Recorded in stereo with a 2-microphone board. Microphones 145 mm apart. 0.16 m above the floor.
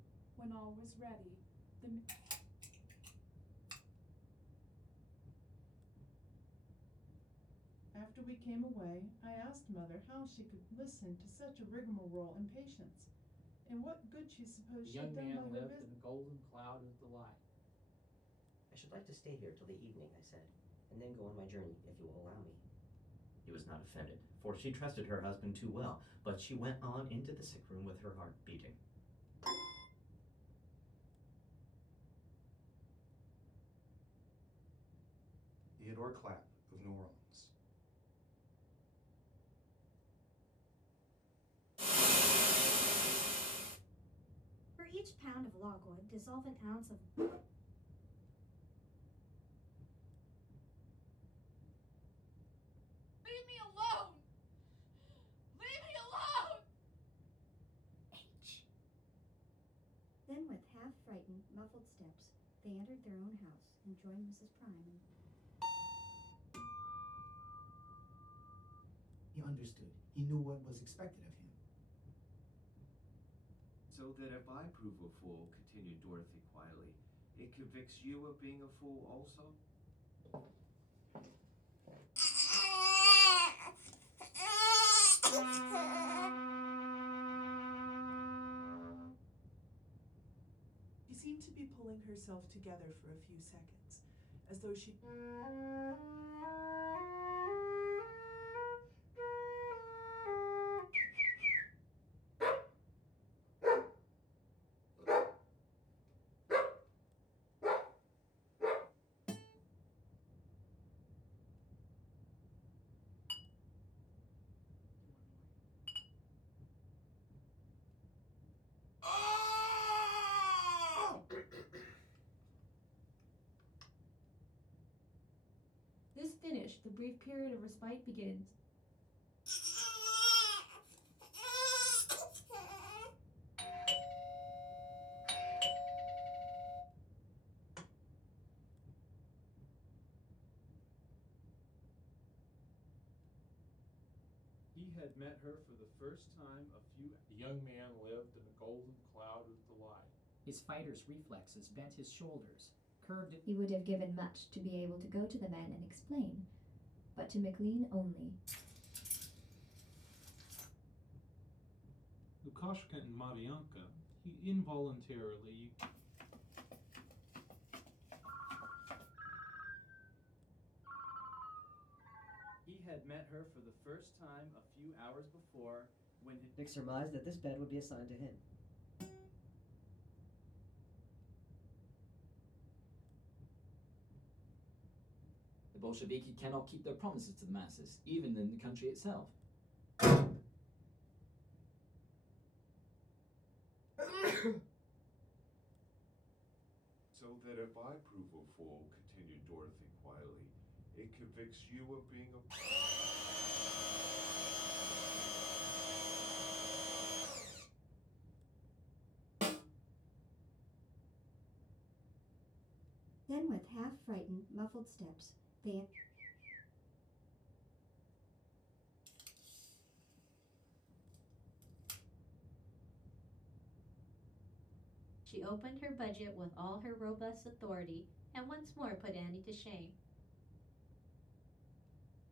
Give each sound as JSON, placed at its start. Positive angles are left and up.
{"t": 0.4, "sound": "a woman speaking", "side_deg": -25, "distance_m": 1.9}
{"t": 2.1, "sound": "a camera shutter", "side_deg": -30, "distance_m": 1.2}
{"t": 7.9, "sound": "a woman speaking", "side_deg": 25, "distance_m": 1.3}
{"t": 14.8, "sound": "a man speaking", "side_deg": -10, "distance_m": 1.6}
{"t": 18.7, "sound": "a man speaking", "side_deg": 15, "distance_m": 1.8}
{"t": 23.5, "sound": "a man speaking", "side_deg": 15, "distance_m": 2.0}
{"t": 29.4, "sound": "a piano", "side_deg": -25, "distance_m": 1.2}
{"t": 35.8, "sound": "a man speaking", "side_deg": -30, "distance_m": 1.3}
{"t": 41.8, "sound": "frying", "side_deg": -40, "distance_m": 1.1}
{"t": 44.8, "sound": "a woman speaking", "side_deg": -5, "distance_m": 2.0}
{"t": 47.2, "sound": "a whoosh", "side_deg": -20, "distance_m": 0.8}
{"t": 53.2, "sound": "a shout", "side_deg": -5, "distance_m": 1.6}
{"t": 58.1, "sound": "whispering", "side_deg": -20, "distance_m": 1.0}
{"t": 60.3, "sound": "a woman speaking", "side_deg": -10, "distance_m": 1.8}
{"t": 65.1, "sound": "a bell", "side_deg": 5, "distance_m": 0.8}
{"t": 66.5, "sound": "a guitar", "side_deg": 5, "distance_m": 0.6}
{"t": 69.3, "sound": "a man speaking", "side_deg": 10, "distance_m": 1.5}
{"t": 73.9, "sound": "a man speaking", "side_deg": 15, "distance_m": 2.0}
{"t": 80.2, "sound": "footsteps", "side_deg": -30, "distance_m": 1.3}
{"t": 82.2, "sound": "a baby crying", "side_deg": 15, "distance_m": 0.6}
{"t": 85.3, "sound": "a trumpet", "side_deg": 25, "distance_m": 1.6}
{"t": 91.1, "sound": "a woman speaking", "side_deg": -15, "distance_m": 2.0}
{"t": 95.0, "sound": "a flute", "side_deg": 10, "distance_m": 1.8}
{"t": 100.9, "sound": "a bird", "side_deg": 20, "distance_m": 1.5}
{"t": 102.4, "sound": "a dog barking", "side_deg": 0, "distance_m": 1.0}
{"t": 109.3, "sound": "a guitar", "side_deg": 5, "distance_m": 0.6}
{"t": 113.3, "sound": "a clink", "side_deg": 15, "distance_m": 0.7}
{"t": 119.0, "sound": "a scream", "side_deg": 25, "distance_m": 1.1}
{"t": 121.3, "sound": "throat clearing", "side_deg": 25, "distance_m": 1.2}
{"t": 126.2, "sound": "a woman speaking", "side_deg": 20, "distance_m": 1.4}
{"t": 129.5, "sound": "a baby crying", "side_deg": 35, "distance_m": 0.8}
{"t": 133.6, "sound": "a doorbell", "side_deg": 5, "distance_m": 1.5}
{"t": 137.8, "sound": "chopping", "side_deg": 0, "distance_m": 2.0}
{"t": 144.8, "sound": "a man speaking", "side_deg": 30, "distance_m": 1.5}
{"t": 147.3, "sound": "a man speaking", "side_deg": 25, "distance_m": 1.2}
{"t": 150.5, "sound": "a man speaking", "side_deg": -30, "distance_m": 1.6}
{"t": 153.5, "sound": "a woman speaking", "side_deg": -30, "distance_m": 1.7}
{"t": 158.5, "sound": "keys jangling", "side_deg": 0, "distance_m": 1.7}
{"t": 162.4, "sound": "a man speaking", "side_deg": 35, "distance_m": 1.3}
{"t": 165.8, "sound": "running footsteps", "side_deg": 45, "distance_m": 1.0}
{"t": 168.2, "sound": "a ringtone", "side_deg": -15, "distance_m": 1.1}
{"t": 172.7, "sound": "a man speaking", "side_deg": -15, "distance_m": 1.0}
{"t": 176.6, "sound": "a man speaking", "side_deg": 35, "distance_m": 1.2}
{"t": 179.0, "sound": "a guitar", "side_deg": 10, "distance_m": 0.7}
{"t": 185.7, "sound": "a man speaking", "side_deg": -25, "distance_m": 1.5}
{"t": 190.0, "sound": "a door slam", "side_deg": -25, "distance_m": 1.6}
{"t": 194.0, "sound": "a sneeze", "side_deg": -15, "distance_m": 1.1}
{"t": 197.1, "sound": "a man speaking", "side_deg": -35, "distance_m": 1.2}
{"t": 202.5, "sound": "a blender", "side_deg": -15, "distance_m": 1.7}
{"t": 209.4, "sound": "a snare drum", "side_deg": -55, "distance_m": 1.0}
{"t": 213.3, "sound": "a woman speaking", "side_deg": -30, "distance_m": 1.7}
{"t": 215.9, "sound": "a bird", "side_deg": 55, "distance_m": 0.9}
{"t": 219.1, "sound": "tape being pulled", "side_deg": -35, "distance_m": 1.0}
{"t": 225.3, "sound": "a woman speaking", "side_deg": 5, "distance_m": 1.0}